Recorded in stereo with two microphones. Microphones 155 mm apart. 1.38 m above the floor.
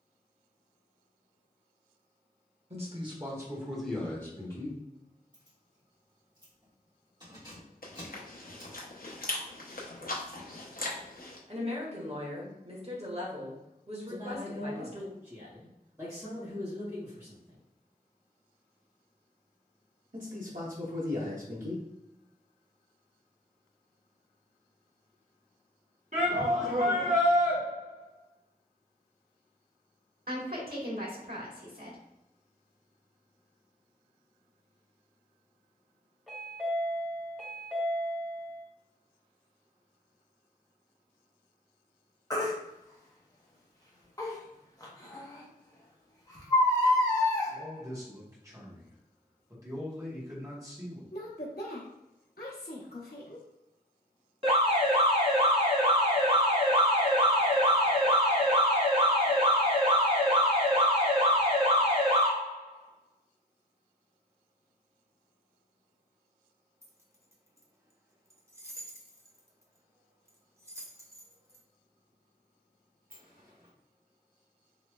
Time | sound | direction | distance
2.7 | a man speaking | 45° right (ahead or behind) | 1.1 m
5.3 | keys jangling | 30° right (ahead or behind) | 1.7 m
7.8 | chewing | 70° left (ahead or behind) | 0.6 m
11.5 | a woman speaking | 45° right (ahead or behind) | 0.9 m
14.1 | a man speaking | 20° right (ahead or behind) | 1.6 m
20.1 | a man speaking | 60° right (ahead or behind) | 0.7 m
26.1 | a shout | 55° right (ahead or behind) | 1.2 m
30.3 | a woman speaking | 80° right | 1.4 m
36.3 | a chime | centre (ahead or behind) | 1.1 m
42.3 | a baby crying | 20° left (ahead or behind) | 0.7 m
47.5 | a man speaking | 20° right (ahead or behind) | 1.2 m
51.1 | a woman speaking | 80° left | 0.8 m
54.4 | an alarm | 40° right (ahead or behind) | 1.2 m
66.8 | keys jangling | 20° right (ahead or behind) | 0.5 m
73.1 | a sliding door | 75° right (ahead or behind) | 1.4 m